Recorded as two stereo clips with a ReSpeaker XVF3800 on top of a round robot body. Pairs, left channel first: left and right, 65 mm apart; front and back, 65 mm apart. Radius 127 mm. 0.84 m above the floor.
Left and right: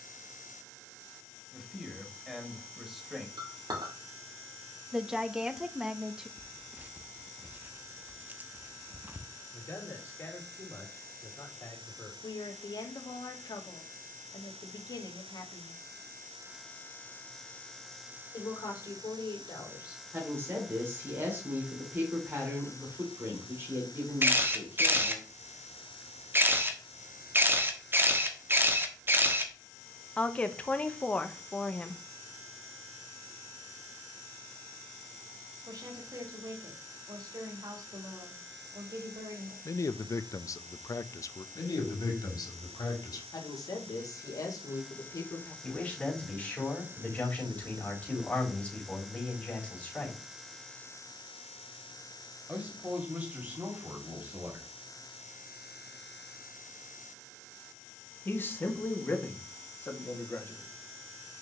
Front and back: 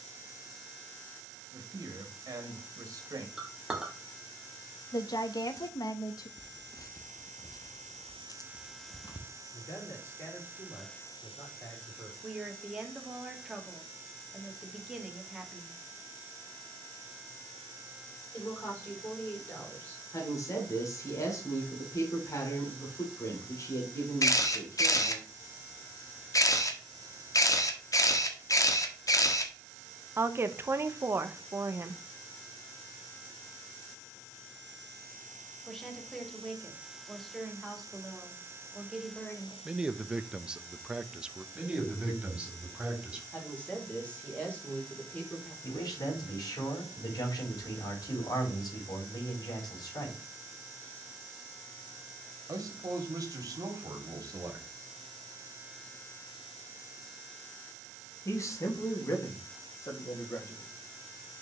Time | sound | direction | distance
1.5 | a man speaking | 175° right | 1.9 m
3.4 | a clink | 100° right | 2 m
4.9 | a woman speaking | 10° right | 0.9 m
6.4 | tearing paper | 25° right | 0.7 m
9.5 | a man speaking | 40° left | 3.5 m
12.2 | a woman speaking | 100° left | 1.7 m
18.3 | a woman speaking | 65° left | 3.5 m
20.1 | a woman speaking | 40° right | 2.5 m
24.2 | a camera shutter | 35° right | 1.3 m
30.2 | a woman speaking | 155° left | 0.9 m
35.7 | a woman speaking | 85° right | 2.5 m
39.6 | a man speaking | 105° left | 0.7 m
41.5 | a man speaking | 105° left | 2.5 m
43.3 | a woman speaking | 70° left | 3 m
45.6 | a man speaking | 20° left | 4.5 m
52.5 | a man speaking | 160° right | 2.5 m
58.2 | a man speaking | 35° left | 1.9 m